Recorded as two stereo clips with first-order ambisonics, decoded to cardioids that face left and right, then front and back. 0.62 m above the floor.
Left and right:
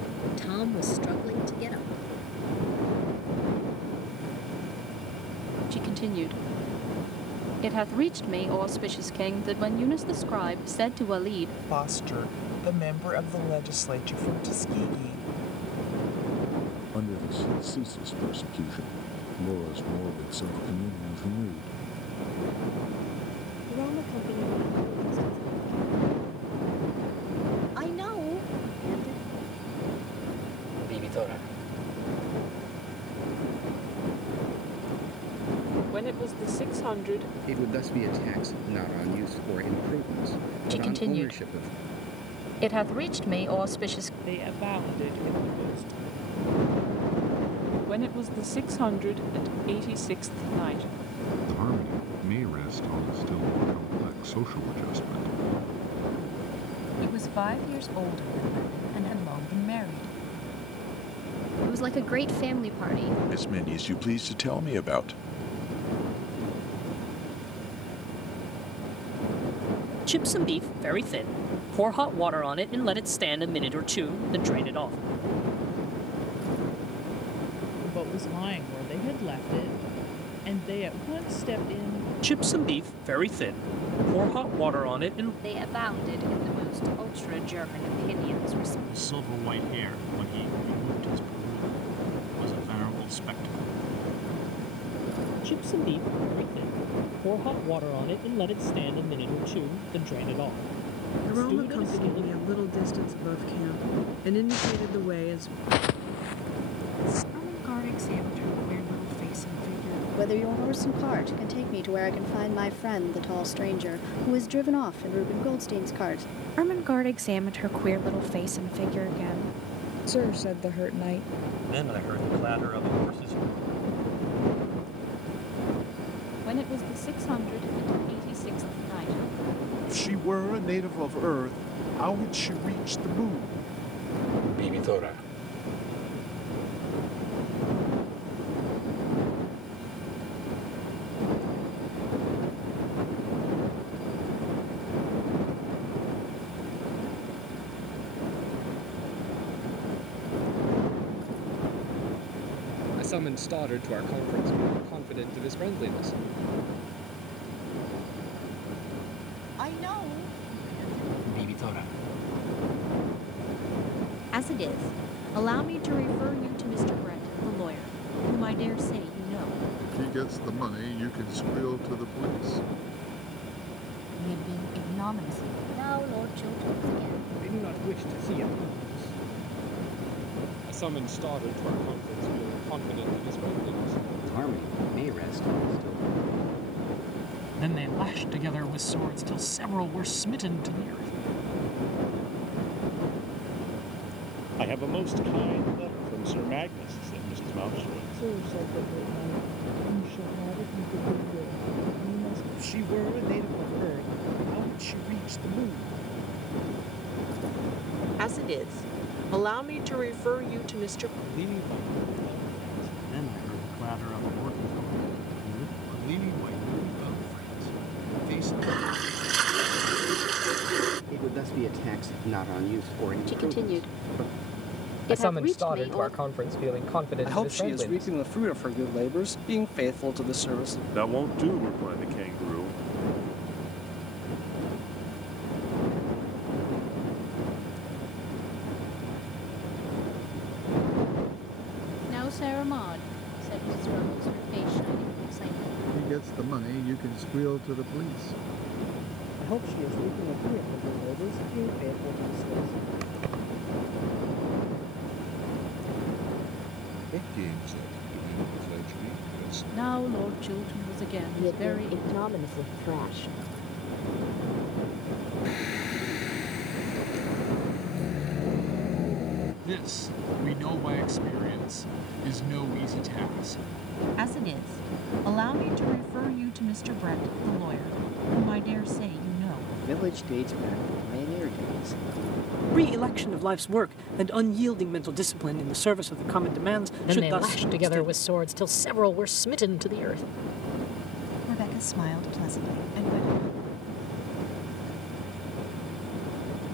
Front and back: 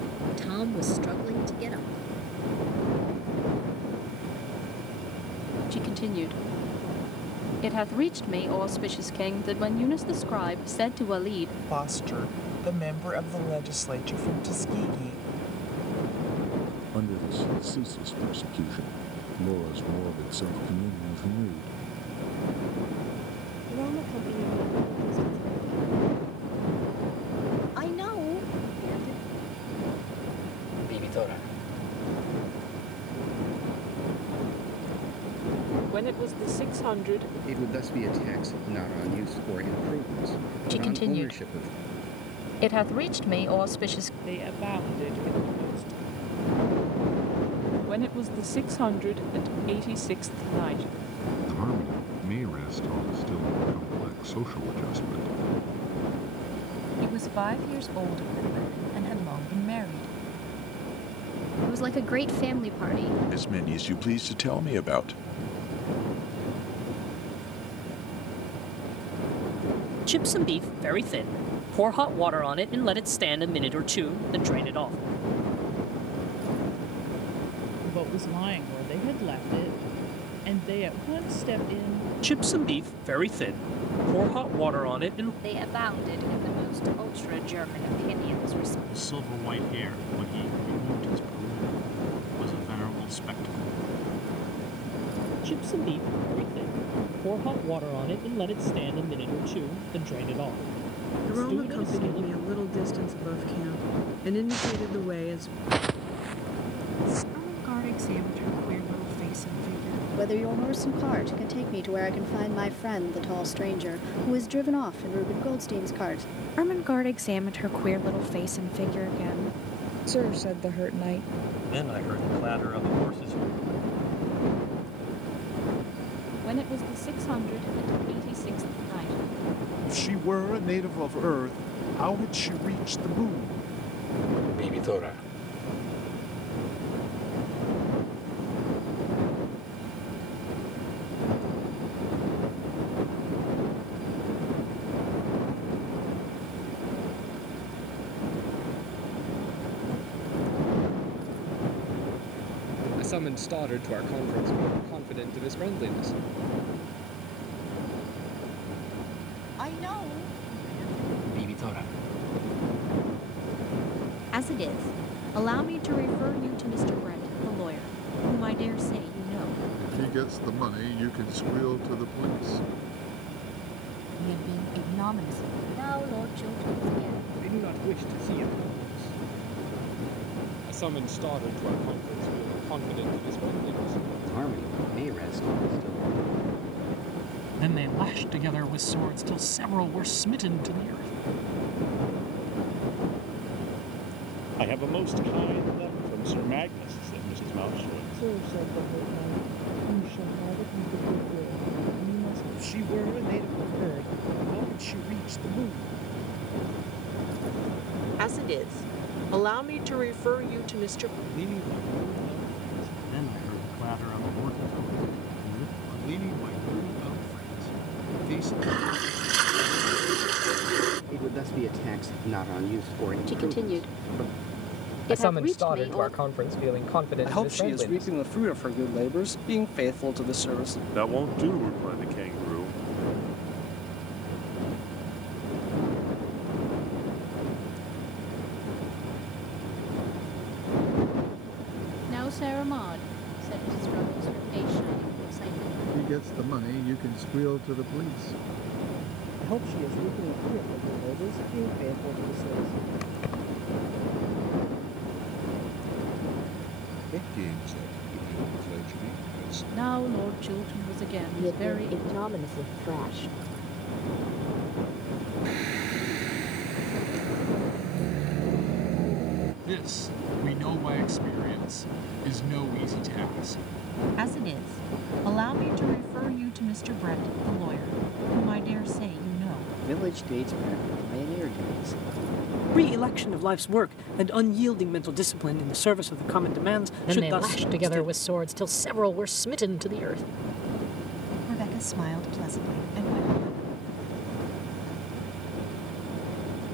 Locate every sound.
0.4 s a woman speaking: 120° left
5.7 s a woman speaking: 55° right
11.7 s a woman speaking: 90° left
16.9 s a man speaking: 155° left
23.7 s a woman speaking: 125° left
27.8 s a woman speaking: 20° right
30.8 s a man speaking: 25° right
35.9 s a woman speaking: 175° right
37.5 s a man speaking: 110° right
40.7 s a woman speaking: straight ahead
44.2 s a woman speaking: 105° right
47.9 s a woman speaking: 140° right
51.5 s a man speaking: 95° right
57.0 s a woman speaking: 125° left
61.7 s a woman speaking: 125° right
63.3 s a man speaking: 30° left
70.1 s a man speaking: 165° right
77.8 s a woman speaking: 165° left
82.2 s a man speaking: 120° right
85.4 s a woman speaking: 160° right
88.9 s a man speaking: 75° right
95.4 s a man speaking: 105° left
101.3 s a woman speaking: 80° left
104.5 s footsteps: 105° left; by 107.2 s 90° left
107.3 s a woman speaking: 145° left
110.2 s a woman speaking: 75° left
116.6 s a woman speaking: 65° right
120.1 s a woman speaking: 130° left
121.7 s a man speaking: 65° right
126.5 s a woman speaking: 110° left
129.9 s a man speaking: straight ahead
134.5 s a man speaking: 85° right
153.0 s a man speaking: 130° right
159.6 s a woman speaking: 100° right
161.2 s a man speaking: 100° left
164.3 s a woman speaking: 55° left
169.8 s a man speaking: 175° left
174.2 s a woman speaking: 175° left
175.7 s a woman speaking: 115° right
177.4 s a man speaking: straight behind
180.7 s a man speaking: 150° right
184.2 s a man speaking: 80° left
187.6 s a man speaking: 175° right
194.6 s a man speaking: 160° right
198.1 s a woman speaking: 155° right
202.5 s a man speaking: 120° right
208.2 s a woman speaking: 160° right
211.2 s a man speaking: 120° left
213.0 s a man speaking: 25° left
215.9 s a man speaking: 105° right
218.6 s a toilet flushing: 145° right
221.1 s a man speaking: 125° right
223.3 s a woman speaking: 65° left
225.1 s a man speaking: 10° left
227.2 s a man speaking: 35° left
230.9 s a man speaking: 145° right
242.1 s a woman speaking: 110° left
245.8 s a man speaking: 145° right
249.4 s a man speaking: 135° left
253.0 s keys jangling: 55° right
257.1 s a man speaking: 125° right
259.7 s a woman speaking: 145° left
261.4 s a woman speaking: 80° left
265.4 s singing: 145° left
269.6 s a man speaking: 145° right
274.2 s a woman speaking: 125° right
279.8 s a man speaking: 85° left
282.8 s a man speaking: 25° right
287.1 s a man speaking: 95° left
291.5 s a woman speaking: 105° left